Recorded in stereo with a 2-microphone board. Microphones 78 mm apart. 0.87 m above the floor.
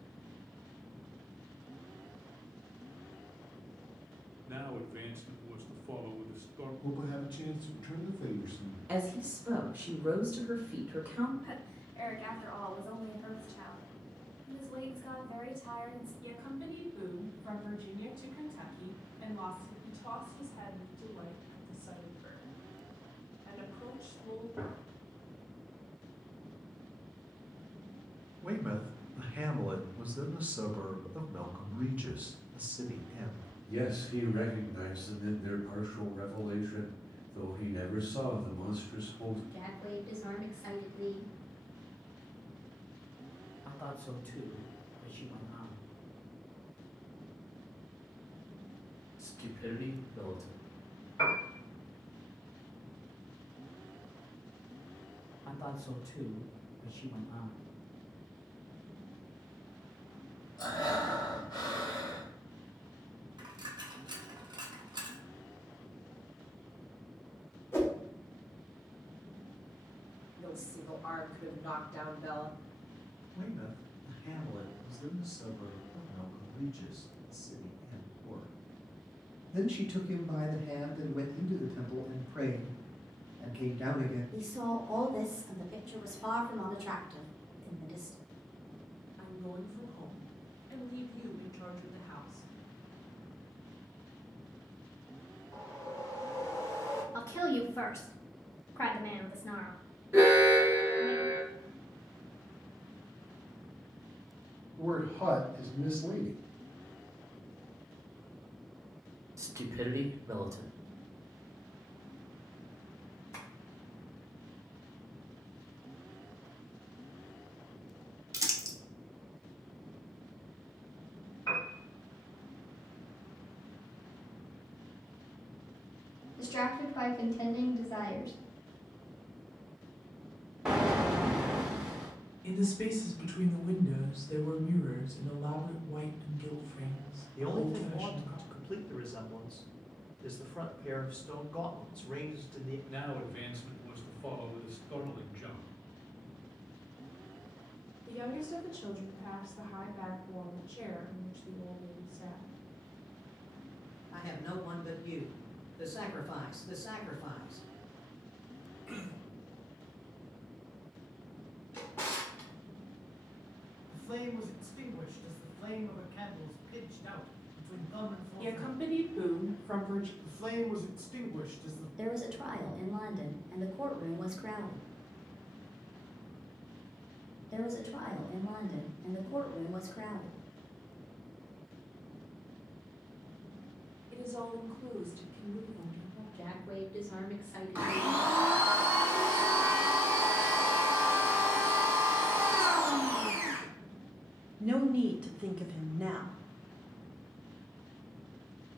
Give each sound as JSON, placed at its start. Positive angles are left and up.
{"t": 4.5, "sound": "a man speaking", "side_deg": -30, "distance_m": 0.5}
{"t": 6.8, "sound": "a man speaking", "side_deg": 75, "distance_m": 1.0}
{"t": 8.9, "sound": "a woman speaking", "side_deg": -20, "distance_m": 0.7}
{"t": 11.4, "sound": "a woman speaking", "side_deg": 50, "distance_m": 1.5}
{"t": 16.2, "sound": "a woman speaking", "side_deg": 75, "distance_m": 1.8}
{"t": 19.8, "sound": "a woman speaking", "side_deg": 75, "distance_m": 1.7}
{"t": 24.6, "sound": "a gunshot", "side_deg": -10, "distance_m": 0.8}
{"t": 28.4, "sound": "a man speaking", "side_deg": -20, "distance_m": 0.5}
{"t": 33.7, "sound": "a man speaking", "side_deg": 65, "distance_m": 1.4}
{"t": 39.5, "sound": "a woman speaking", "side_deg": 50, "distance_m": 1.7}
{"t": 43.6, "sound": "a man speaking", "side_deg": 20, "distance_m": 0.7}
{"t": 49.2, "sound": "a man speaking", "side_deg": 40, "distance_m": 0.9}
{"t": 51.2, "sound": "a piano", "side_deg": 70, "distance_m": 1.1}
{"t": 55.5, "sound": "a man speaking", "side_deg": 45, "distance_m": 1.0}
{"t": 60.6, "sound": "breathing", "side_deg": 65, "distance_m": 1.2}
{"t": 63.4, "sound": "a dropped coin", "side_deg": -75, "distance_m": 0.6}
{"t": 67.7, "sound": "a whoosh", "side_deg": 30, "distance_m": 0.7}
{"t": 70.4, "sound": "a woman speaking", "side_deg": 25, "distance_m": 1.0}
{"t": 73.3, "sound": "a man speaking", "side_deg": 45, "distance_m": 1.7}
{"t": 79.5, "sound": "a man speaking", "side_deg": -5, "distance_m": 0.9}
{"t": 84.3, "sound": "a woman speaking", "side_deg": -5, "distance_m": 0.8}
{"t": 89.2, "sound": "a woman speaking", "side_deg": 45, "distance_m": 0.8}
{"t": 95.5, "sound": "a whoosh", "side_deg": 45, "distance_m": 0.7}
{"t": 97.1, "sound": "a woman speaking", "side_deg": 35, "distance_m": 0.8}
{"t": 100.1, "sound": "an alarm", "side_deg": -25, "distance_m": 1.4}
{"t": 104.8, "sound": "a man speaking", "side_deg": 20, "distance_m": 1.0}
{"t": 109.4, "sound": "a man speaking", "side_deg": -40, "distance_m": 0.5}
{"t": 113.3, "sound": "tapping", "side_deg": 35, "distance_m": 0.9}
{"t": 118.3, "sound": "crumpling", "side_deg": -45, "distance_m": 0.6}
{"t": 121.5, "sound": "a piano", "side_deg": 75, "distance_m": 1.7}
{"t": 126.4, "sound": "a woman speaking", "side_deg": 55, "distance_m": 0.8}
{"t": 130.7, "sound": "an explosion", "side_deg": -10, "distance_m": 0.6}
{"t": 132.4, "sound": "a woman speaking", "side_deg": 35, "distance_m": 1.3}
{"t": 137.4, "sound": "a man speaking", "side_deg": 15, "distance_m": 0.5}
{"t": 142.9, "sound": "a man speaking", "side_deg": 25, "distance_m": 0.9}
{"t": 148.1, "sound": "a woman speaking", "side_deg": 60, "distance_m": 1.7}
{"t": 154.1, "sound": "a man speaking", "side_deg": 40, "distance_m": 1.3}
{"t": 158.9, "sound": "throat clearing", "side_deg": 0, "distance_m": 0.7}
{"t": 161.7, "sound": "a drawer", "side_deg": 30, "distance_m": 0.7}
{"t": 163.9, "sound": "a man speaking", "side_deg": 70, "distance_m": 1.4}
{"t": 168.4, "sound": "a woman speaking", "side_deg": 15, "distance_m": 1.0}
{"t": 170.2, "sound": "a man speaking", "side_deg": 55, "distance_m": 1.4}
{"t": 172.0, "sound": "a woman speaking", "side_deg": -10, "distance_m": 0.6}
{"t": 177.5, "sound": "a woman speaking", "side_deg": 40, "distance_m": 0.9}
{"t": 184.1, "sound": "a woman speaking", "side_deg": -30, "distance_m": 0.7}
{"t": 186.3, "sound": "a woman speaking", "side_deg": 25, "distance_m": 1.0}
{"t": 187.8, "sound": "a blender", "side_deg": -25, "distance_m": 0.9}
{"t": 194.6, "sound": "a woman speaking", "side_deg": -15, "distance_m": 0.6}